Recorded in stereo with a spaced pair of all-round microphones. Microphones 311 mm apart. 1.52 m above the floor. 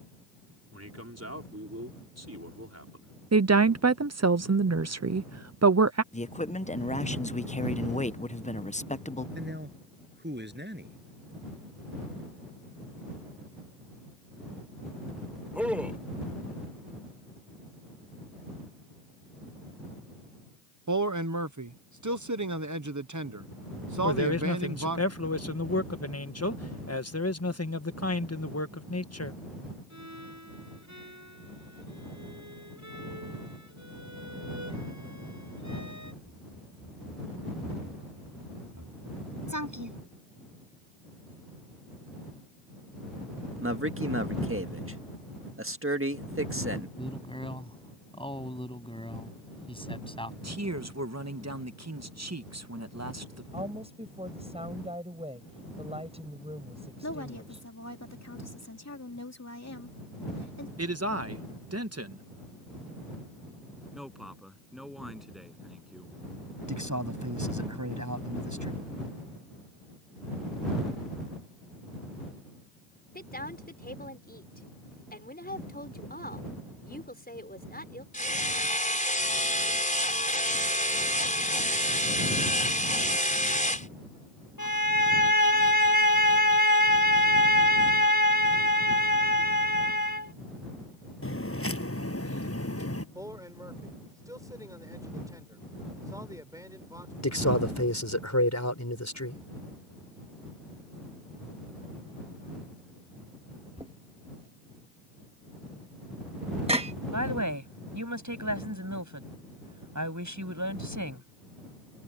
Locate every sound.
0.7 s a man speaking: 55° right (ahead or behind)
3.3 s a woman speaking: 60° right (ahead or behind)
6.1 s a man speaking: 25° left (ahead or behind)
9.3 s a man speaking: 35° right (ahead or behind)
15.6 s a man speaking: 5° right (ahead or behind)
20.9 s a man speaking: 75° right (ahead or behind)
24.0 s a man speaking: 55° left (ahead or behind)
29.9 s a violin: 65° right (ahead or behind)
36.2 s running footsteps: 65° right (ahead or behind); by 39.4 s 80° right
39.5 s a woman speaking: 85° right
43.6 s a man speaking: 45° right (ahead or behind)
47.0 s a man speaking: 15° left (ahead or behind)
50.4 s a man speaking: 60° right (ahead or behind)
53.5 s a woman speaking: 20° right (ahead or behind)
57.0 s a woman speaking: 60° left (ahead or behind)
60.8 s a man speaking: 55° right (ahead or behind)
63.9 s a man speaking: centre (ahead or behind)
66.7 s a man speaking: 80° right
73.2 s a woman speaking: 30° left (ahead or behind)
78.1 s hammering: 25° left (ahead or behind)
84.6 s a violin: 75° left (ahead or behind)
91.2 s footsteps: 45° left (ahead or behind); by 93.0 s 50° left (ahead or behind)
93.2 s a man speaking: 10° right (ahead or behind)
97.2 s a man speaking: 65° left (ahead or behind)
103.8 s knocking: 20° right (ahead or behind)
107.1 s a woman speaking: 70° right (ahead or behind)